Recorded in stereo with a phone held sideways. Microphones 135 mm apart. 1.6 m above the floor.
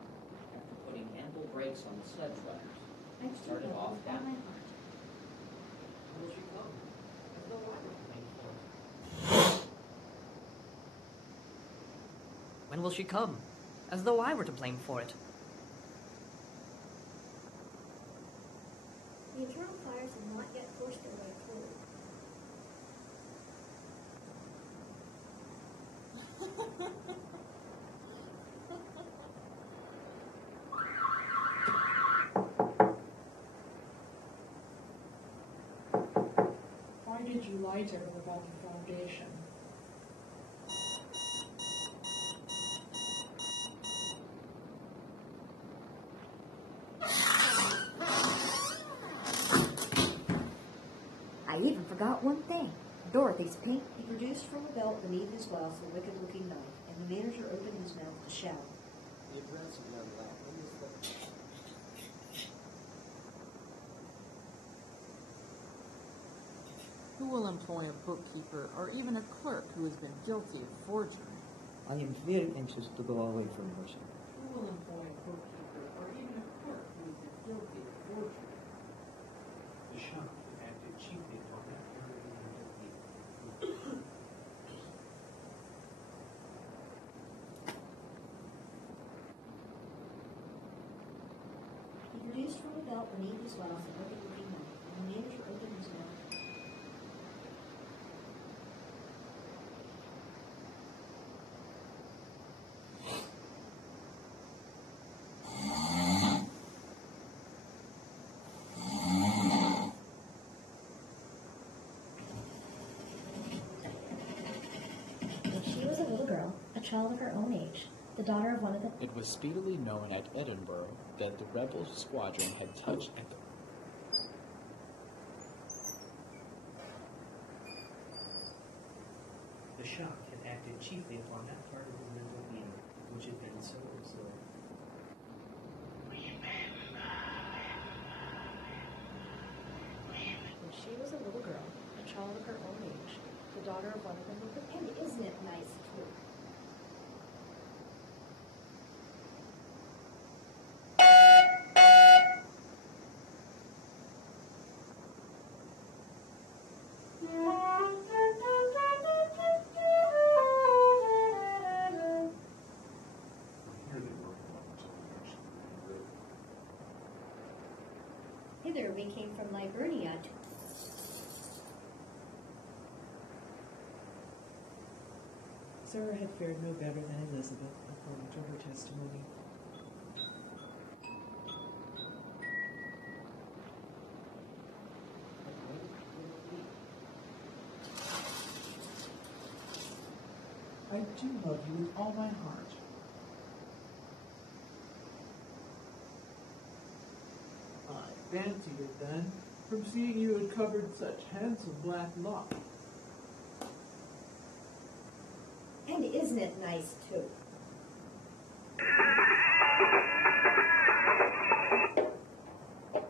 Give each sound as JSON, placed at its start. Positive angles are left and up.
{"t": 0.5, "sound": "a man speaking", "side_deg": 80, "distance_m": 5.0}
{"t": 3.2, "sound": "a woman speaking", "side_deg": 85, "distance_m": 1.1}
{"t": 6.1, "sound": "a man speaking", "side_deg": 85, "distance_m": 5.5}
{"t": 9.0, "sound": "a hiss", "side_deg": -25, "distance_m": 2.0}
{"t": 12.7, "sound": "a man speaking", "side_deg": 5, "distance_m": 0.6}
{"t": 19.3, "sound": "a woman speaking", "side_deg": -75, "distance_m": 1.4}
{"t": 26.1, "sound": "laughter", "side_deg": -30, "distance_m": 1.0}
{"t": 30.7, "sound": "an alarm", "side_deg": 45, "distance_m": 1.0}
{"t": 32.4, "sound": "knocking", "side_deg": -10, "distance_m": 0.8}
{"t": 36.9, "sound": "a woman speaking", "side_deg": 80, "distance_m": 3.0}
{"t": 40.7, "sound": "an alarm clock", "side_deg": -30, "distance_m": 0.8}
{"t": 47.0, "sound": "a cupboard door", "side_deg": 30, "distance_m": 0.6}
{"t": 51.5, "sound": "a woman speaking", "side_deg": -20, "distance_m": 0.5}
{"t": 54.0, "sound": "a woman speaking", "side_deg": 70, "distance_m": 2.5}
{"t": 59.3, "sound": "a man speaking", "side_deg": -35, "distance_m": 1.3}
{"t": 61.0, "sound": "keys jangling", "side_deg": 65, "distance_m": 3.0}
{"t": 67.2, "sound": "a woman speaking", "side_deg": -30, "distance_m": 0.5}
{"t": 71.9, "sound": "a man speaking", "side_deg": -50, "distance_m": 1.0}
{"t": 74.4, "sound": "a woman speaking", "side_deg": 75, "distance_m": 2.0}
{"t": 79.9, "sound": "a man speaking", "side_deg": 85, "distance_m": 4.5}
{"t": 83.6, "sound": "a cough", "side_deg": -15, "distance_m": 3.5}
{"t": 87.6, "sound": "a splash", "side_deg": 60, "distance_m": 0.8}
{"t": 92.1, "sound": "a woman speaking", "side_deg": 50, "distance_m": 3.5}
{"t": 96.3, "sound": "a clink", "side_deg": 15, "distance_m": 0.9}
{"t": 102.8, "sound": "a hiss", "side_deg": -55, "distance_m": 1.7}
{"t": 105.4, "sound": "snoring", "side_deg": 50, "distance_m": 0.9}
{"t": 112.2, "sound": "writing", "side_deg": 70, "distance_m": 3.0}
{"t": 115.5, "sound": "a woman speaking", "side_deg": -70, "distance_m": 1.3}
{"t": 119.0, "sound": "a man speaking", "side_deg": 45, "distance_m": 0.5}
{"t": 122.4, "sound": "a clunk", "side_deg": 65, "distance_m": 5.5}
{"t": 124.1, "sound": "a squeak", "side_deg": -20, "distance_m": 1.7}
{"t": 129.8, "sound": "a man speaking", "side_deg": -80, "distance_m": 1.7}
{"t": 135.7, "sound": "whispering", "side_deg": 20, "distance_m": 1.4}
{"t": 140.6, "sound": "a woman speaking", "side_deg": 0, "distance_m": 1.1}
{"t": 144.7, "sound": "a woman speaking", "side_deg": 45, "distance_m": 2.5}
{"t": 151.0, "sound": "a fire alarm", "side_deg": 65, "distance_m": 1.9}
{"t": 157.2, "sound": "a flute", "side_deg": 30, "distance_m": 2.0}
{"t": 163.7, "sound": "a man speaking", "side_deg": 85, "distance_m": 3.5}
{"t": 168.6, "sound": "a woman speaking", "side_deg": -65, "distance_m": 1.6}
{"t": 170.4, "sound": "a dropped coin", "side_deg": 35, "distance_m": 2.5}
{"t": 175.9, "sound": "a woman speaking", "side_deg": 75, "distance_m": 0.7}
{"t": 179.7, "sound": "a chime", "side_deg": 85, "distance_m": 5.0}
{"t": 185.4, "sound": "a man speaking", "side_deg": 75, "distance_m": 4.5}
{"t": 187.8, "sound": "crumpling", "side_deg": -25, "distance_m": 3.5}
{"t": 190.9, "sound": "a woman speaking", "side_deg": 40, "distance_m": 2.5}
{"t": 197.9, "sound": "a woman speaking", "side_deg": -15, "distance_m": 1.9}
{"t": 202.5, "sound": "an explosion", "side_deg": 15, "distance_m": 1.0}
{"t": 205.9, "sound": "a woman speaking", "side_deg": 70, "distance_m": 2.5}
{"t": 208.8, "sound": "singing", "side_deg": 20, "distance_m": 0.8}
{"t": 212.0, "sound": "a snare drum", "side_deg": 65, "distance_m": 0.7}